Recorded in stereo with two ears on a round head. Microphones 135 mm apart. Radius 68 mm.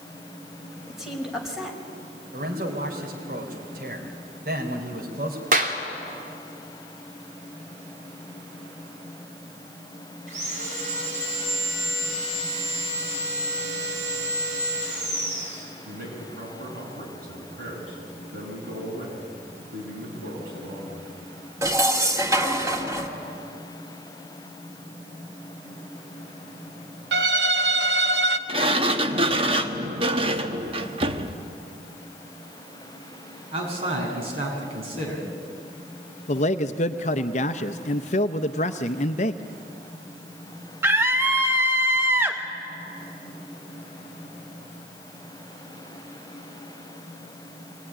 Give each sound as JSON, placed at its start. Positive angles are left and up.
{"t": 0.9, "sound": "a woman speaking", "side_deg": -5, "distance_m": 4.5}
{"t": 2.3, "sound": "a man speaking", "side_deg": -60, "distance_m": 4.0}
{"t": 5.5, "sound": "a clap", "side_deg": -55, "distance_m": 2.5}
{"t": 10.3, "sound": "sawing", "side_deg": -50, "distance_m": 9.5}
{"t": 15.8, "sound": "a man speaking", "side_deg": -65, "distance_m": 9.5}
{"t": 21.6, "sound": "dishes clattering", "side_deg": -20, "distance_m": 1.6}
{"t": 27.1, "sound": "a violin", "side_deg": -80, "distance_m": 0.9}
{"t": 28.5, "sound": "a sliding door", "side_deg": -35, "distance_m": 1.1}
{"t": 33.5, "sound": "a man speaking", "side_deg": -40, "distance_m": 6.5}
{"t": 36.3, "sound": "a man speaking", "side_deg": 50, "distance_m": 0.6}
{"t": 40.8, "sound": "a scream", "side_deg": -15, "distance_m": 0.6}